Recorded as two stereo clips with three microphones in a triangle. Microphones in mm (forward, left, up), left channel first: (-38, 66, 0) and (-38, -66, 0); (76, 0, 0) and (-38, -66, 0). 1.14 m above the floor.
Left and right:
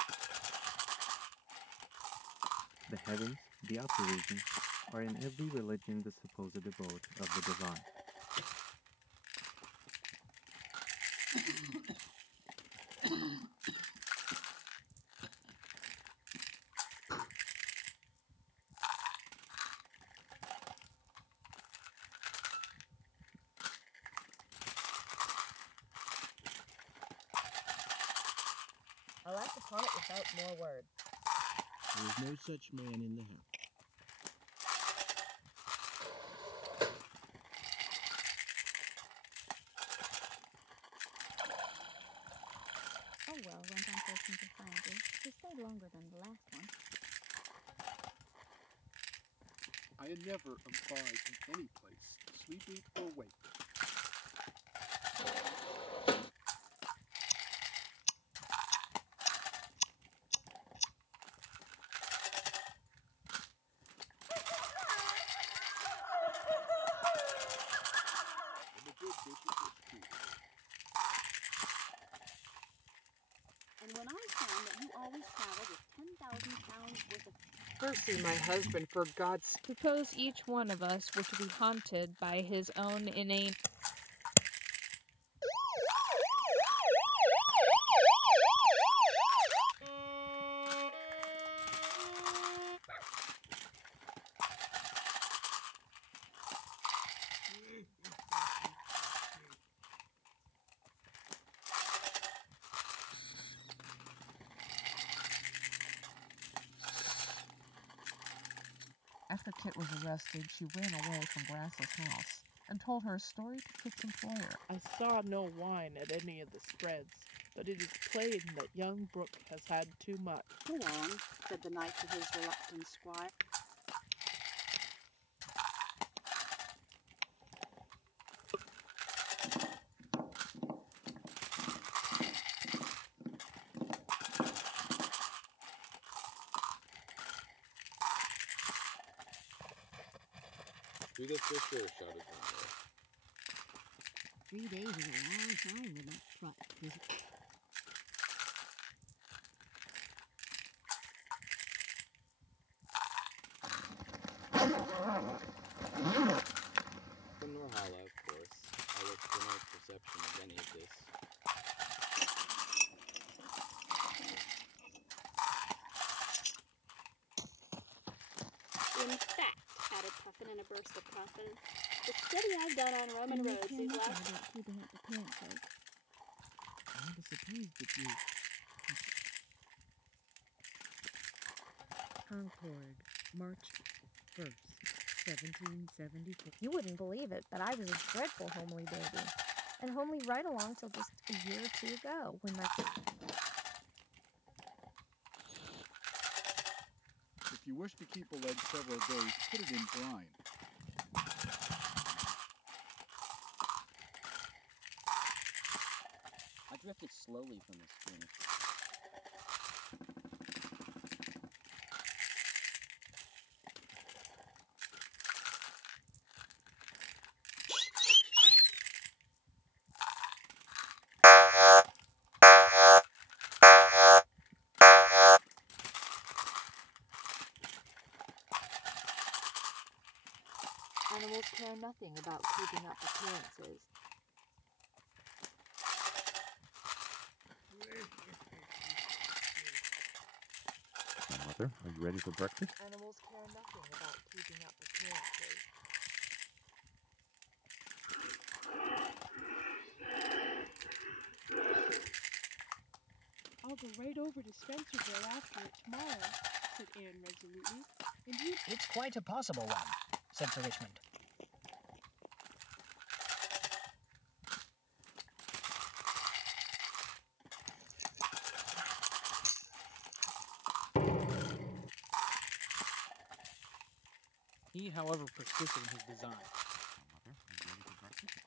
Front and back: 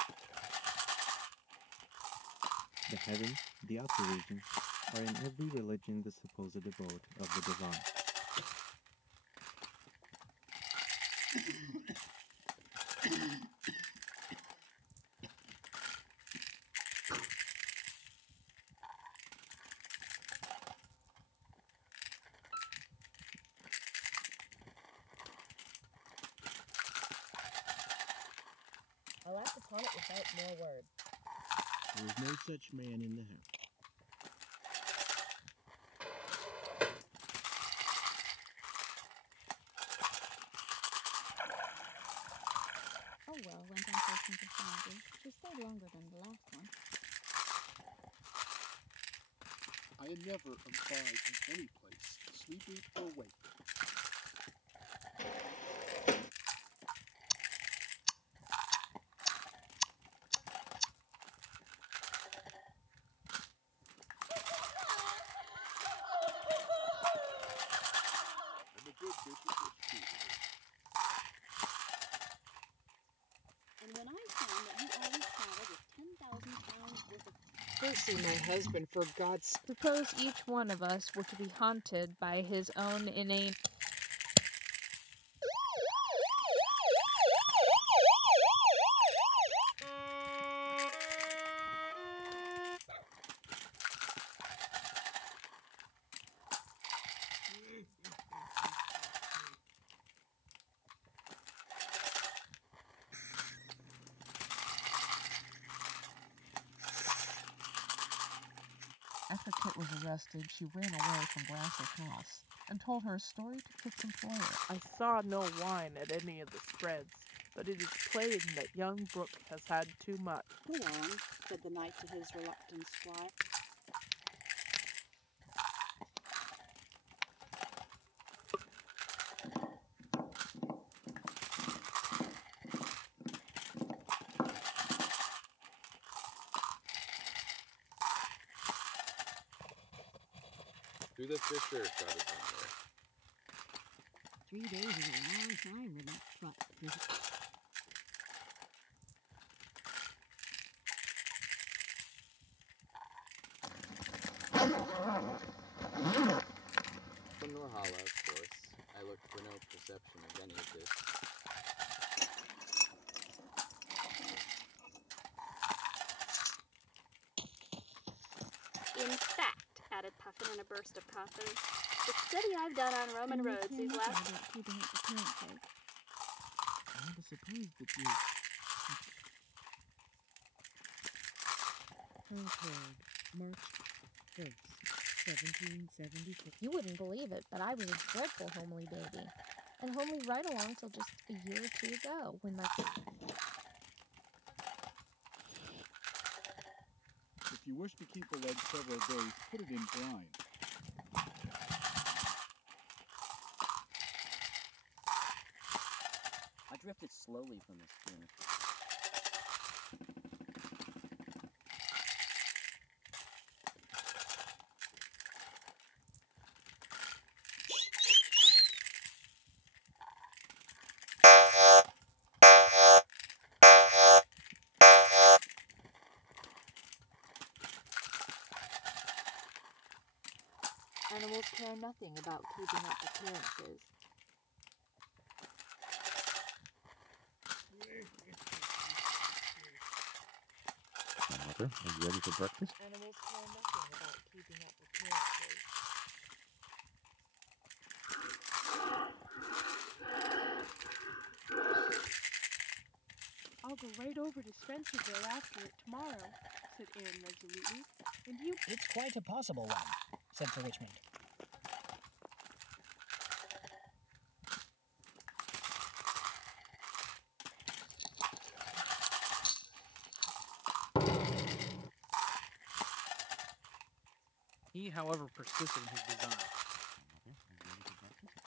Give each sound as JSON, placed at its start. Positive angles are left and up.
{"t": 2.9, "sound": "a man speaking", "azimuth_deg": 20}
{"t": 8.4, "sound": "a microwave", "azimuth_deg": -110}
{"t": 11.3, "sound": "a cough", "azimuth_deg": -140}
{"t": 17.1, "sound": "a whoosh", "azimuth_deg": 150}
{"t": 22.5, "sound": "a piano", "azimuth_deg": -105}
{"t": 29.2, "sound": "a woman speaking", "azimuth_deg": -170}
{"t": 31.9, "sound": "a man speaking", "azimuth_deg": -130}
{"t": 33.5, "sound": "a camera shutter", "azimuth_deg": -105}
{"t": 36.0, "sound": "a sliding door", "azimuth_deg": -75}
{"t": 41.3, "sound": "a splash", "azimuth_deg": -45}
{"t": 43.3, "sound": "a woman speaking", "azimuth_deg": -20}
{"t": 50.0, "sound": "a man speaking", "azimuth_deg": -15}
{"t": 53.0, "sound": "a gunshot", "azimuth_deg": 65}
{"t": 55.2, "sound": "a sliding door", "azimuth_deg": 45}
{"t": 57.3, "sound": "ticking", "azimuth_deg": 120}
{"t": 64.3, "sound": "laughter", "azimuth_deg": 160}
{"t": 68.7, "sound": "a man speaking", "azimuth_deg": -70}
{"t": 73.8, "sound": "a woman speaking", "azimuth_deg": -165}
{"t": 76.3, "sound": "a rattle", "azimuth_deg": -95}
{"t": 77.8, "sound": "a woman speaking", "azimuth_deg": -165}
{"t": 79.7, "sound": "a woman speaking", "azimuth_deg": -110}
{"t": 83.6, "sound": "scissors", "azimuth_deg": 160}
{"t": 85.4, "sound": "a siren", "azimuth_deg": 150}
{"t": 89.8, "sound": "a violin", "azimuth_deg": -60}
{"t": 92.9, "sound": "a dog barking", "azimuth_deg": 170}
{"t": 97.5, "sound": "laughter", "azimuth_deg": -120}
{"t": 103.1, "sound": "a hiss", "azimuth_deg": 140}
{"t": 109.3, "sound": "a woman speaking", "azimuth_deg": 150}
{"t": 114.7, "sound": "a woman speaking", "azimuth_deg": -75}
{"t": 120.7, "sound": "a woman speaking", "azimuth_deg": 180}
{"t": 123.4, "sound": "a crack", "azimuth_deg": -60}
{"t": 129.4, "sound": "tapping", "azimuth_deg": -35}
{"t": 139.6, "sound": "writing", "azimuth_deg": -5}
{"t": 141.2, "sound": "a man speaking", "azimuth_deg": 120}
{"t": 144.5, "sound": "a woman speaking", "azimuth_deg": -120}
{"t": 147.1, "sound": "a clap", "azimuth_deg": -100}
{"t": 153.6, "sound": "a zipper", "azimuth_deg": -30}
{"t": 157.4, "sound": "a man speaking", "azimuth_deg": 85}
{"t": 162.2, "sound": "cutlery clinking", "azimuth_deg": 90}
{"t": 167.4, "sound": "running footsteps", "azimuth_deg": -140}
{"t": 168.9, "sound": "a woman speaking", "azimuth_deg": 115}
{"t": 173.3, "sound": "a woman speaking", "azimuth_deg": -125}
{"t": 176.9, "sound": "a man speaking", "azimuth_deg": -95}
{"t": 182.3, "sound": "a woman speaking", "azimuth_deg": -170}
{"t": 186.6, "sound": "a woman speaking", "azimuth_deg": 160}
{"t": 192.8, "sound": "a squeak", "azimuth_deg": -5}
{"t": 195.3, "sound": "dripping", "azimuth_deg": -130}
{"t": 197.5, "sound": "a man speaking", "azimuth_deg": 0}
{"t": 200.8, "sound": "tapping", "azimuth_deg": 140}
{"t": 206.7, "sound": "a man speaking", "azimuth_deg": -40}
{"t": 209.9, "sound": "a gunshot", "azimuth_deg": 30}
{"t": 217.7, "sound": "a siren", "azimuth_deg": -175}
{"t": 221.2, "sound": "an alarm", "azimuth_deg": -165}
{"t": 231.1, "sound": "a woman speaking", "azimuth_deg": -30}
{"t": 237.7, "sound": "laughter", "azimuth_deg": -165}
{"t": 241.3, "sound": "a man speaking", "azimuth_deg": -150}
{"t": 242.8, "sound": "a woman speaking", "azimuth_deg": -150}
{"t": 248.0, "sound": "breathing", "azimuth_deg": 80}
{"t": 253.6, "sound": "a woman speaking", "azimuth_deg": 110}
{"t": 258.7, "sound": "a man speaking", "azimuth_deg": 180}
{"t": 261.1, "sound": "running footsteps", "azimuth_deg": 120}
{"t": 267.7, "sound": "a rattle", "azimuth_deg": -20}
{"t": 270.9, "sound": "a door slam", "azimuth_deg": 80}
{"t": 274.7, "sound": "a man speaking", "azimuth_deg": 115}
{"t": 277.0, "sound": "a man speaking", "azimuth_deg": -170}